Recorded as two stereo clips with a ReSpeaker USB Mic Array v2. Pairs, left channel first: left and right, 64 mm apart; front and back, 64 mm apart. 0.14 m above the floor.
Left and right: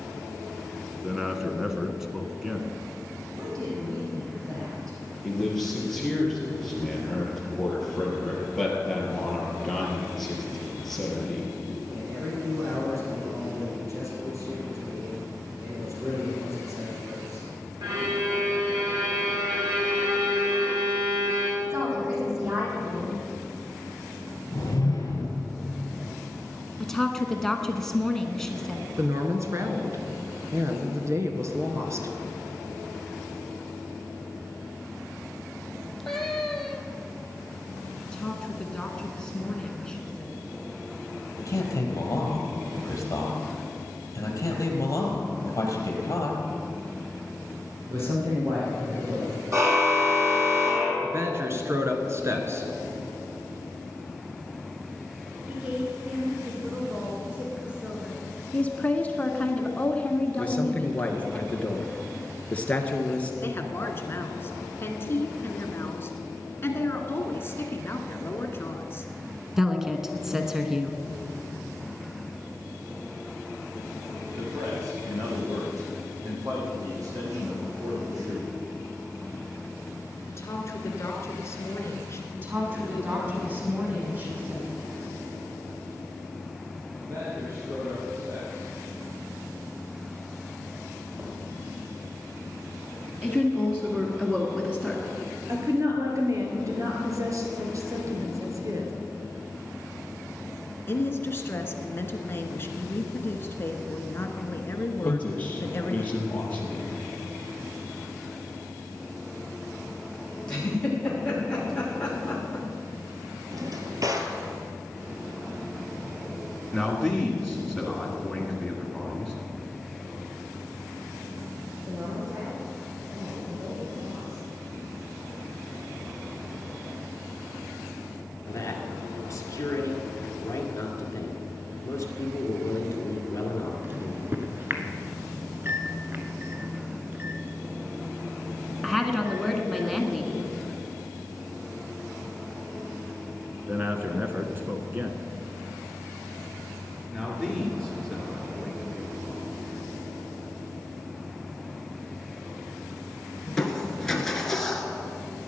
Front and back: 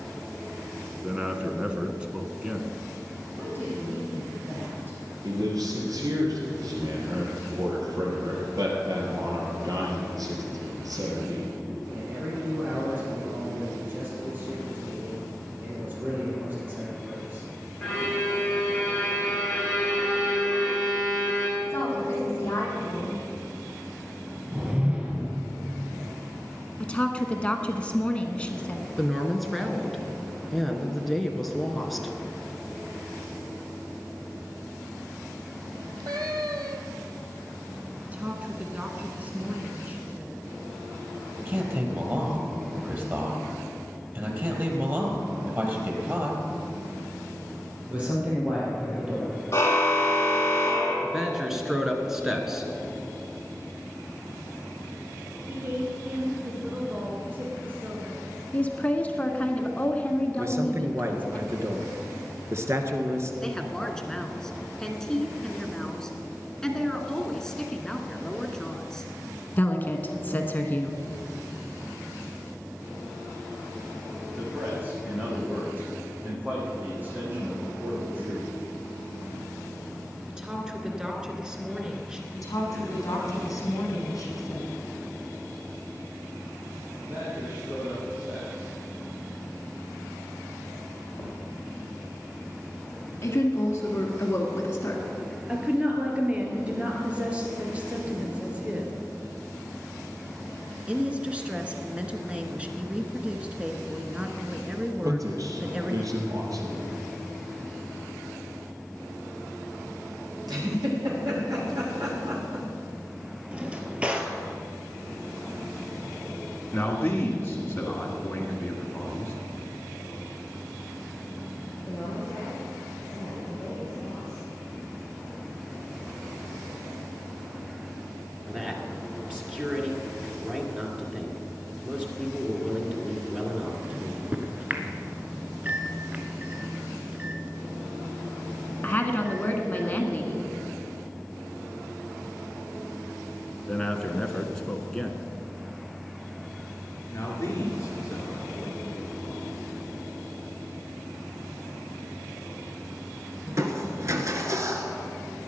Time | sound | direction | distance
1.0 | a man speaking | 155° right | 1.2 m
3.3 | a woman speaking | 120° right | 5 m
5.2 | a man speaking | 175° left | 3.5 m
11.9 | a man speaking | 120° right | 4 m
17.8 | a violin | 75° right | 3.5 m
21.6 | a woman speaking | 55° right | 6.5 m
24.5 | a whoosh | 115° left | 3 m
26.8 | a woman speaking | 20° left | 1.1 m
29.0 | a woman speaking | 90° right | 1.5 m
35.8 | a cat meowing | 175° left | 1.4 m
38.0 | a woman speaking | 150° left | 1.7 m
41.4 | a man speaking | 130° left | 4 m
47.9 | a man speaking | 110° right | 4 m
49.5 | a car horn | 45° right | 3 m
51.0 | a man speaking | 100° right | 1.7 m
55.5 | a woman speaking | 145° right | 2 m
58.5 | a woman speaking | 45° left | 1.2 m
60.4 | a man speaking | 150° left | 1.6 m
63.4 | a woman speaking | 75° left | 1.4 m
69.6 | a woman speaking | 15° right | 1.1 m
74.4 | a man speaking | 120° right | 6.5 m
80.3 | a woman speaking | 105° left | 2 m
82.3 | a woman speaking | 35° right | 5.5 m
87.0 | a man speaking | 120° right | 5 m
91.1 | footsteps | 60° right | 6 m
93.2 | a woman speaking | 25° right | 1.7 m
95.5 | a woman speaking | 110° right | 2.5 m
100.9 | a woman speaking | 120° left | 1.3 m
105.0 | a man speaking | 155° left | 3 m
110.5 | a giggle | 165° left | 6 m
113.5 | a drawer | 110° right | 1.4 m
116.7 | a man speaking | 10° right | 1.7 m
121.9 | a woman speaking | 80° right | 5 m
128.5 | a man speaking | 115° left | 1.9 m
133.8 | a microwave | 125° right | 1.2 m
138.8 | a woman speaking | 10° right | 1.6 m
143.7 | a man speaking | 70° right | 1.2 m
147.1 | a man speaking | 30° right | 2 m
153.5 | crushing | 170° left | 1.6 m